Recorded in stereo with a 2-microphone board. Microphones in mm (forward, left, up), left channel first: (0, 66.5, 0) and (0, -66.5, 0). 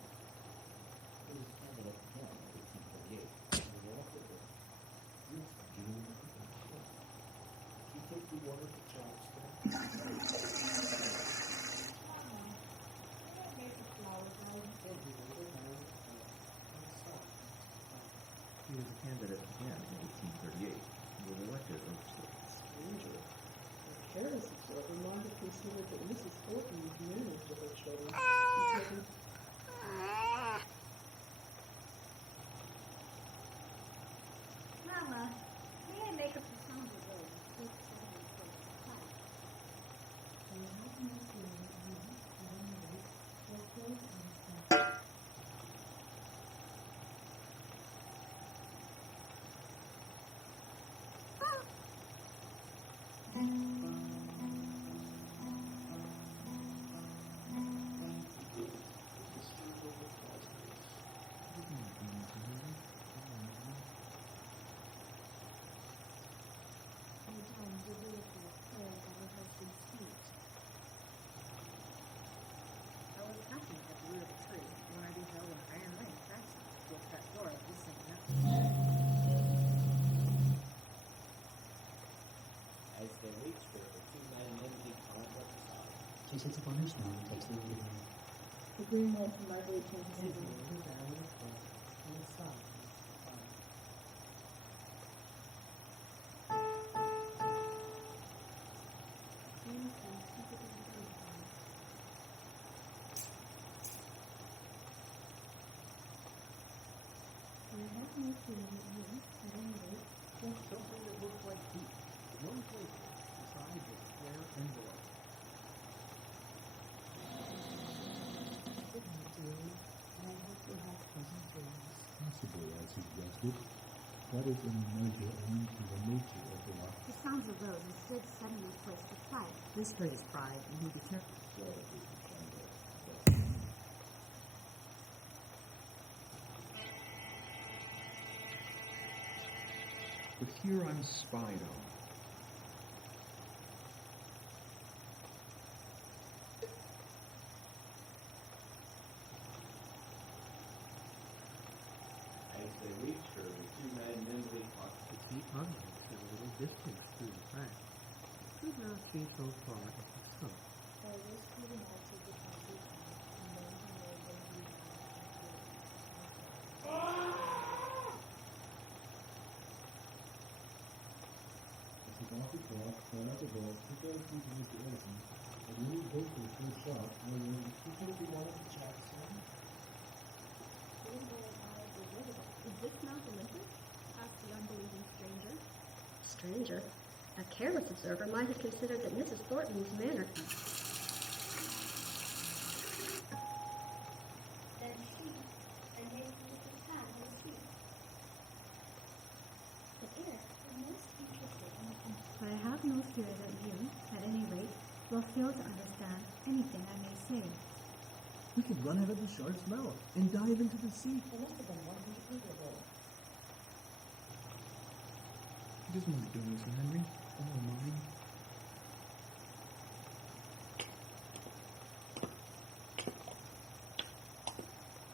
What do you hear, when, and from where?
1.3 s a man speaking: 45° right (ahead or behind), 3 m; by 4.5 s 70° right (ahead or behind), 4 m
3.5 s tapping: 35° left (ahead or behind), 1.2 m
5.3 s a man speaking: 15° left (ahead or behind), 4 m
7.9 s a man speaking: centre (ahead or behind), 6 m
9.6 s a toilet flushing: 25° right (ahead or behind), 1.2 m
12.0 s a woman speaking: 65° right (ahead or behind), 6.5 m
14.8 s a man speaking: 35° right (ahead or behind), 6 m
18.7 s a man speaking: 10° left (ahead or behind), 1.4 m
22.5 s a woman speaking: 65° right (ahead or behind), 4 m
28.1 s a cat meowing: 5° left (ahead or behind), 0.5 m
34.8 s a woman speaking: 15° right (ahead or behind), 2.5 m
36.5 s a woman speaking: 30° right (ahead or behind), 2.5 m
40.5 s a woman speaking: 45° right (ahead or behind), 6 m
44.7 s a snare drum: 25° left (ahead or behind), 1.1 m
51.4 s a squeak: 15° left (ahead or behind), 0.6 m
53.3 s a guitar: 15° right (ahead or behind), 4.5 m
58.3 s a man speaking: 35° right (ahead or behind), 6.5 m
61.5 s a man speaking: 30° right (ahead or behind), 1.2 m
67.3 s a woman speaking: 35° left (ahead or behind), 1.7 m
73.2 s a man speaking: 20° left (ahead or behind), 1.8 m
78.3 s a doorbell: 45° right (ahead or behind), 4.5 m
82.9 s a man speaking: 60° right (ahead or behind), 3.5 m
86.3 s a man speaking: 30° left (ahead or behind), 3 m
88.8 s a woman speaking: 45° right (ahead or behind), 2 m
90.2 s a man speaking: 20° right (ahead or behind), 8 m
96.5 s a piano: 20° left (ahead or behind), 5 m
99.5 s a woman speaking: 35° left (ahead or behind), 3 m
103.2 s a camera shutter: 60° right (ahead or behind), 5.5 m
107.7 s a woman speaking: 65° right (ahead or behind), 3.5 m
110.6 s a man speaking: 10° right (ahead or behind), 1.7 m
117.1 s a cupboard door: 5° right (ahead or behind), 5 m
118.9 s a woman speaking: 30° right (ahead or behind), 2.5 m
122.2 s a man speaking: 40° right (ahead or behind), 1.8 m
127.1 s a woman speaking: 25° right (ahead or behind), 1.2 m
129.8 s a woman speaking: 20° left (ahead or behind), 1.2 m
131.3 s a man speaking: 10° right (ahead or behind), 4 m
133.3 s a thud: 20° right (ahead or behind), 0.5 m
136.7 s a trumpet: 20° left (ahead or behind), 8.5 m
140.4 s a man speaking: 5° right (ahead or behind), 2.0 m
146.6 s a cowbell: centre (ahead or behind), 1.0 m
152.5 s a man speaking: 10° right (ahead or behind), 9 m
155.0 s a man speaking: 10° left (ahead or behind), 1.1 m
161.0 s a woman speaking: 70° right (ahead or behind), 6 m
166.8 s a scream: 5° left (ahead or behind), 3 m
172.1 s a man speaking: 70° right (ahead or behind), 5 m
177.8 s a man speaking: 70° right (ahead or behind), 6.5 m
181.0 s a woman speaking: 40° right (ahead or behind), 3.5 m
182.6 s a woman speaking: 15° left (ahead or behind), 1.3 m
186.2 s a woman speaking: 5° right (ahead or behind), 1.5 m
190.3 s a running tap: centre (ahead or behind), 0.7 m
193.3 s a guitar: 5° right (ahead or behind), 1.6 m
194.8 s a woman speaking: 70° right (ahead or behind), 8 m
200.0 s a woman speaking: 55° right (ahead or behind), 3 m
202.4 s a woman speaking: 15° right (ahead or behind), 1.6 m
208.6 s a man speaking: 25° left (ahead or behind), 1.4 m
211.3 s a woman speaking: 40° right (ahead or behind), 3 m
215.9 s a man speaking: centre (ahead or behind), 1.9 m
220.8 s chopping: 70° right (ahead or behind), 0.8 m